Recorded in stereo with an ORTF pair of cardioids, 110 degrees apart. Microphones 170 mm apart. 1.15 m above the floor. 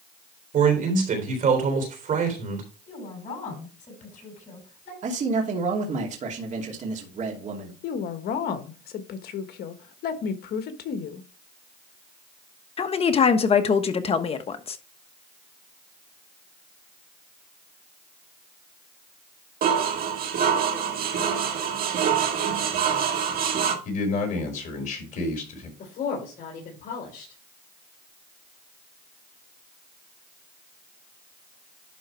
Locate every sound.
0.5 s a man speaking: 50° right, 3.5 m
2.9 s a woman speaking: 50° left, 7 m
5.0 s a man speaking: 45° right, 2.5 m
7.8 s a woman speaking: 70° left, 1.5 m
12.8 s a woman speaking: 35° left, 1.2 m
19.6 s dishes clattering: 60° right, 1.8 m
23.9 s a man speaking: 50° left, 5 m
25.8 s a woman speaking: 55° left, 4.5 m